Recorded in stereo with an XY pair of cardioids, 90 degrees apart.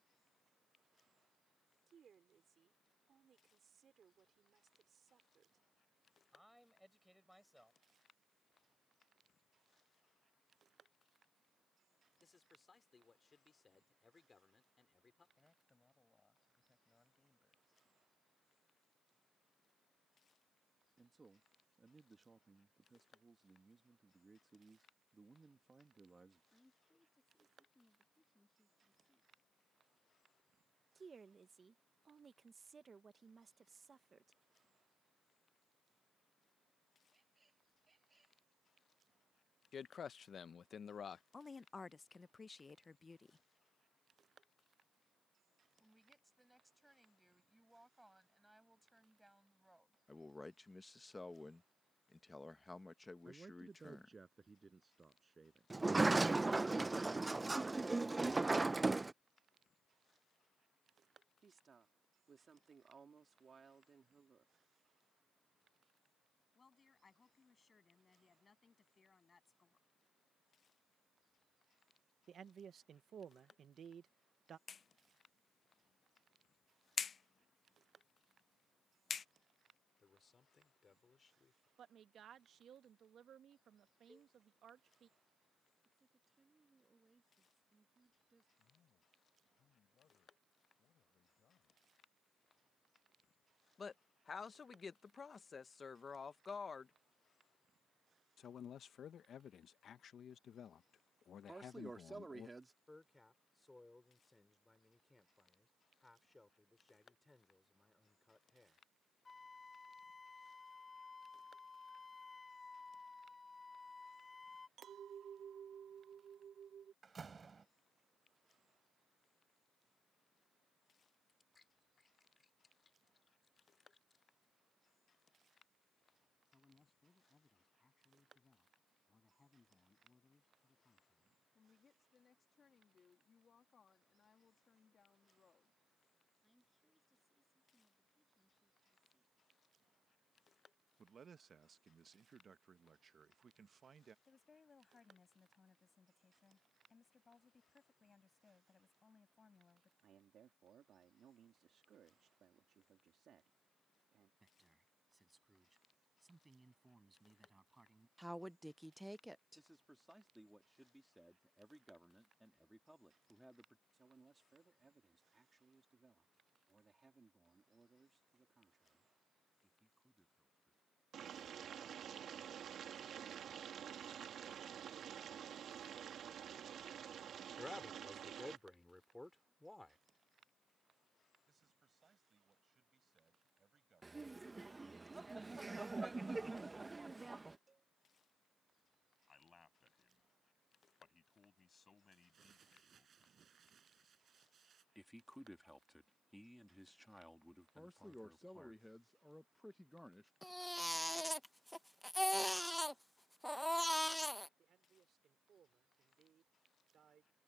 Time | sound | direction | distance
1.9 | a woman speaking | 55° right | ?
6.3 | a man speaking | straight ahead | ?
12.2 | a man speaking | 35° left | ?
15.4 | a man speaking | 20° left | ?
21.0 | a man speaking | 30° right | ?
26.5 | a woman speaking | 10° left | ?
30.9 | a woman speaking | 40° right | ?
37.1 | a squeak | 25° right | ?
39.7 | a man speaking | 55° left | ?
41.3 | a woman speaking | 30° left | ?
45.8 | a woman speaking | 10° right | ?
50.1 | a man speaking | 20° left | ?
53.2 | a man speaking | 30° right | ?
55.7 | a sliding door | 20° right | ?
61.4 | a woman speaking | 45° right | ?
66.5 | a woman speaking | 35° left | ?
72.3 | a man speaking | 60° right | ?
74.7 | a clap | 45° left | ?
80.0 | a man speaking | 40° left | ?
81.8 | a woman speaking | 65° right | ?
84.1 | a cowbell | 5° left | ?
85.8 | a woman speaking | 25° right | ?
88.6 | a man speaking | 65° left | ?
93.8 | a woman speaking | 40° left | ?
98.4 | a man speaking | 65° left | ?
101.5 | a man speaking | 20° right | ?
102.9 | a man speaking | 15° left | ?
109.2 | a flute | 30° left | ?
114.8 | a clink | 60° right | ?
117.0 | a door slam | 40° right | ?
121.3 | chewing | 40° left | ?
126.5 | a man speaking | 25° left | ?
131.6 | a woman speaking | 50° left | ?
136.4 | a woman speaking | straight ahead | ?
141.0 | a man speaking | 50° right | ?
144.2 | a woman speaking | 35° left | ?
150.0 | a man speaking | 65° right | ?
154.4 | a man speaking | 20° right | ?
158.2 | a woman speaking | straight ahead | ?
159.6 | a man speaking | 5° right | ?
163.9 | a man speaking | 30° right | ?
169.6 | a man speaking | 10° right | ?
171.1 | boiling | 65° right | ?
177.6 | a man speaking | 10° left | ?
181.5 | a man speaking | 40° right | ?
184.0 | laughter | 25° right | ?
187.7 | a cowbell | 30° right | ?
189.3 | a man speaking | 40° left | ?
192.1 | crumpling | 55° right | ?
194.9 | a man speaking | straight ahead | ?
197.8 | a man speaking | 5° left | ?
200.4 | a baby crying | 5° left | ?
204.6 | a man speaking | 60° right | ?